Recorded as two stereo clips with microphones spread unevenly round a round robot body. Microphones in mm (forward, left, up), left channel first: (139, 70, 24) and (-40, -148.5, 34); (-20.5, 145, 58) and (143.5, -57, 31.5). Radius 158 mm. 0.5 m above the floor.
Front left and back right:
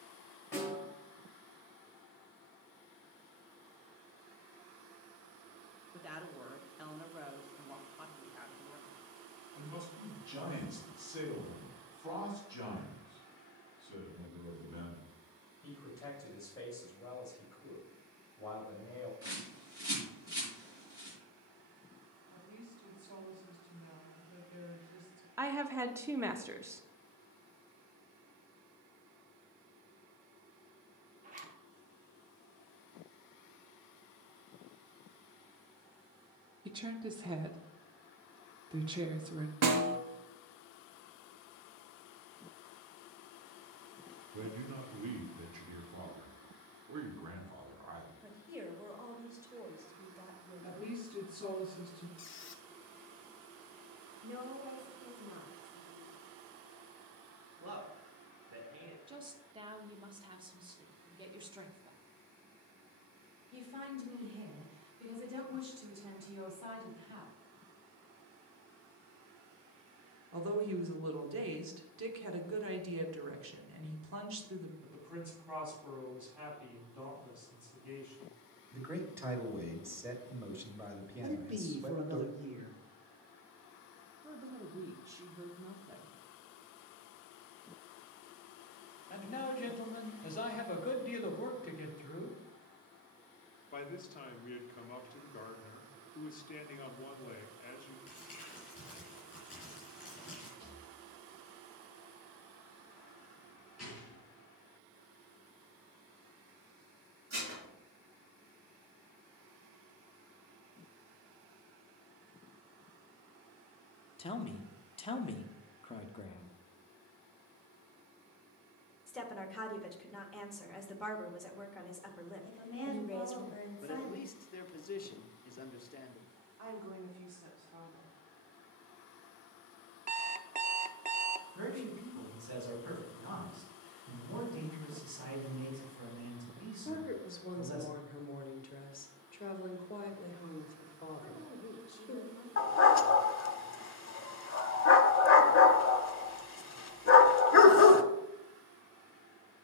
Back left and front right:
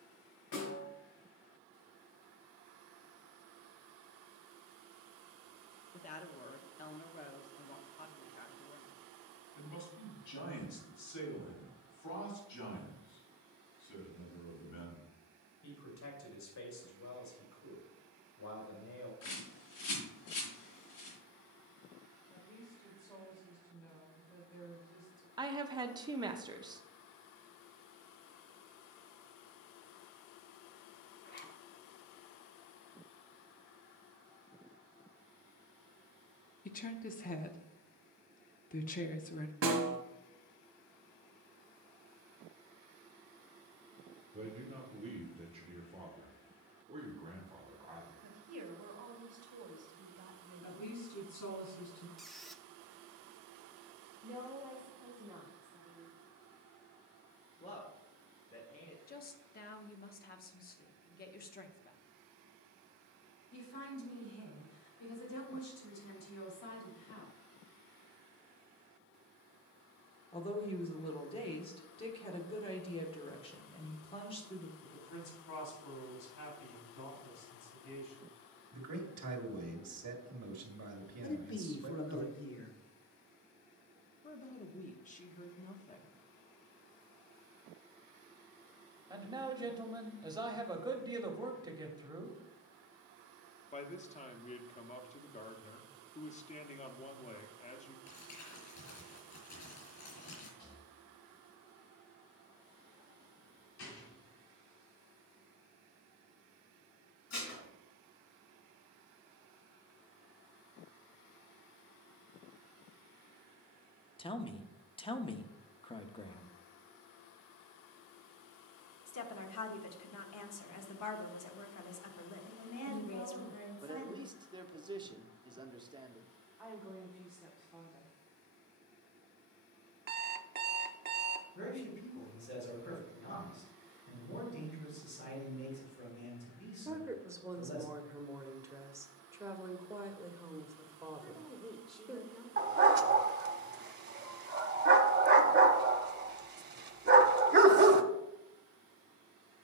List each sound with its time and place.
0.5 s a snare drum: 135° left, 3.5 m
5.9 s a woman speaking: 145° left, 0.7 m
9.6 s a man speaking: 150° left, 3.5 m
15.6 s a man speaking: 130° left, 3 m
19.2 s a bird: 150° left, 5 m
22.3 s a woman speaking: 155° right, 3 m
25.4 s a woman speaking: 60° right, 0.7 m
31.2 s a zipper: 175° left, 1.0 m
36.6 s a woman speaking: 170° left, 0.7 m
39.6 s a snare drum: 100° right, 1.1 m
44.3 s a man speaking: 115° right, 1.1 m
48.2 s a woman speaking: 50° right, 1.7 m
50.6 s a woman speaking: 125° left, 4.5 m
52.2 s a squeak: 35° left, 0.7 m
54.2 s a woman speaking: 110° right, 2.5 m
57.6 s a man speaking: 160° right, 1.5 m
59.1 s a woman speaking: 165° left, 0.9 m
63.5 s a woman speaking: 160° left, 3 m
70.3 s a woman speaking: 160° right, 1.2 m
74.8 s a man speaking: 145° left, 3 m
78.7 s a man speaking: 50° right, 1.8 m
81.2 s a man speaking: 170° left, 1.1 m
84.2 s a woman speaking: 160° left, 1.0 m
89.1 s a man speaking: 10° left, 1.5 m
93.7 s a man speaking: 75° left, 0.9 m
98.1 s crumpling: 120° left, 3.5 m
100.6 s a rattle: 140° left, 3.5 m
107.3 s dishes clattering: 170° left, 4 m
114.2 s a man speaking: 75° left, 0.7 m
119.1 s a woman speaking: 140° left, 1.2 m
122.4 s a woman speaking: 120° left, 3 m
123.8 s a man speaking: 10° left, 0.9 m
126.6 s a woman speaking: 130° right, 1.2 m
130.1 s an alarm clock: 70° right, 0.6 m
131.6 s a man speaking: 175° right, 3.5 m
136.8 s a woman speaking: 15° left, 1.3 m
141.2 s a woman speaking: 30° left, 1.4 m
142.6 s a dog barking: 5° left, 0.9 m